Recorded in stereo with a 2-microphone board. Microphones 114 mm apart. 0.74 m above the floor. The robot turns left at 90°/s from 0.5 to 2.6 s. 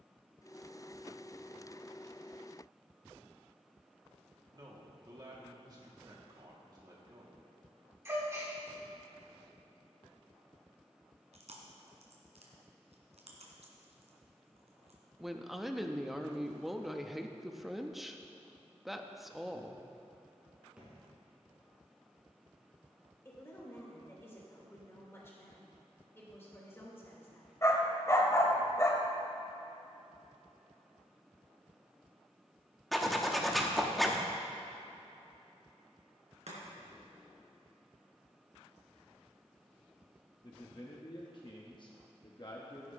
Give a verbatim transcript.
When I'm in the army, won't I hate the French? That's all. It little mattered that Isabel would know much better. It was for his own satisfaction. The Divinity of Kings, the God-given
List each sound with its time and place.
4.5 s a man speaking: 35° right (ahead or behind), 1.7 m
8.1 s a gasp: 25° right (ahead or behind), 1.9 m
11.3 s chewing: 70° right (ahead or behind), 1.7 m
15.2 s a woman speaking: centre (ahead or behind), 0.7 m
20.8 s a thud: 10° right (ahead or behind), 4 m
23.2 s a woman speaking: 20° left (ahead or behind), 3 m
27.6 s a dog barking: 25° left (ahead or behind), 1.3 m
32.9 s a zipper: centre (ahead or behind), 0.9 m
36.5 s chopping: 75° right (ahead or behind), 3 m
40.4 s a man speaking: 45° left (ahead or behind), 1.0 m